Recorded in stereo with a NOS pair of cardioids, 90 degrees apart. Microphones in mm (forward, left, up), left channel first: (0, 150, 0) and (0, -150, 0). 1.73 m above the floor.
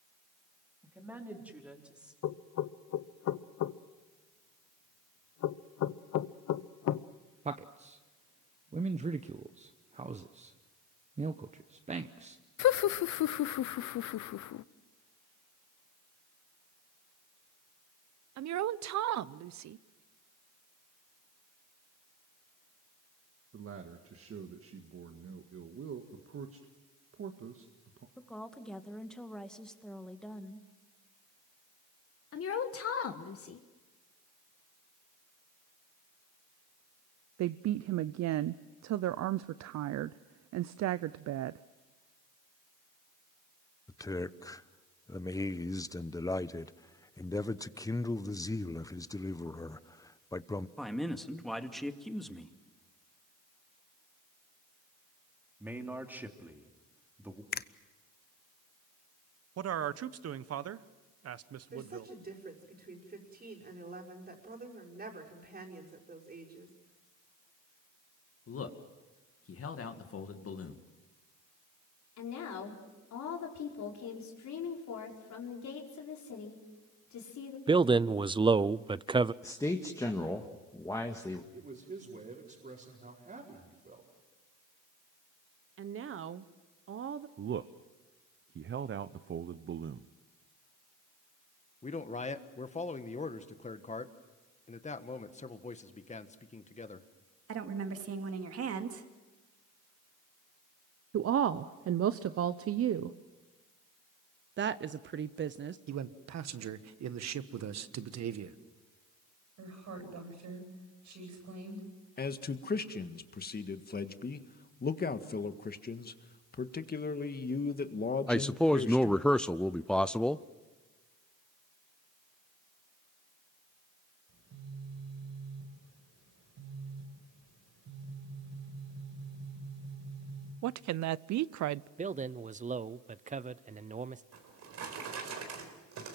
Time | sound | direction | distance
0.8 | a woman speaking | 10° right | 4 m
2.2 | knocking | 65° left | 0.8 m
7.5 | a man speaking | 25° right | 1.0 m
12.6 | laughter | 70° left | 0.8 m
18.4 | a woman speaking | 70° right | 0.8 m
23.5 | a man speaking | 50° right | 1.8 m
28.2 | a woman speaking | straight ahead | 2 m
32.3 | a woman speaking | 50° left | 1.5 m
37.4 | a woman speaking | 65° right | 0.6 m
43.9 | a man speaking | 10° left | 1.0 m
50.8 | a man speaking | straight ahead | 2 m
55.6 | a man speaking | 5° right | 3 m
57.5 | a finger snap | 30° left | 0.7 m
59.6 | a man speaking | 55° right | 1.1 m
61.7 | a woman speaking | 30° right | 6 m
68.5 | a man speaking | 50° left | 2.5 m
72.2 | a woman speaking | 70° left | 5 m
77.7 | a man speaking | 15° right | 0.6 m
79.4 | a man speaking | 10° left | 1.8 m
81.5 | a man speaking | 30° right | 5 m
85.8 | a woman speaking | 45° right | 1.0 m
87.4 | a man speaking | 40° right | 0.8 m
91.8 | a man speaking | 25° left | 1.7 m
97.5 | a woman speaking | 55° right | 2.5 m
101.1 | a woman speaking | 50° right | 0.8 m
104.6 | a woman speaking | 40° right | 0.8 m
105.9 | a man speaking | 65° right | 1.5 m
109.6 | a woman speaking | 65° right | 10 m
112.2 | a man speaking | 30° left | 1.7 m
118.3 | a man speaking | 5° left | 0.5 m
124.3 | a phone buzzing | 65° right | 6 m
130.6 | a woman speaking | 70° right | 0.6 m
132.0 | a man speaking | 25° right | 0.8 m
134.3 | a drawer | 65° right | 4.5 m